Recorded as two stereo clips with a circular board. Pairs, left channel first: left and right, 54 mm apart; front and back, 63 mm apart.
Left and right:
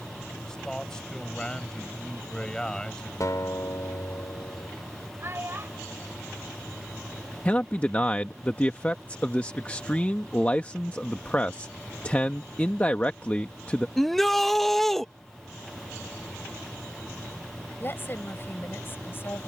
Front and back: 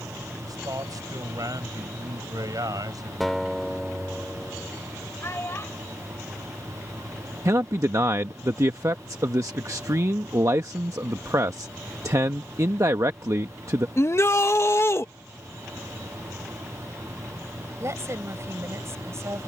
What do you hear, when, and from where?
0.4 s a man speaking: 170° left
3.2 s a guitar: 90° left
5.2 s a child speaking: 50° right
7.5 s a man speaking: 150° left
14.0 s a shout: 5° left
17.8 s a woman speaking: 140° left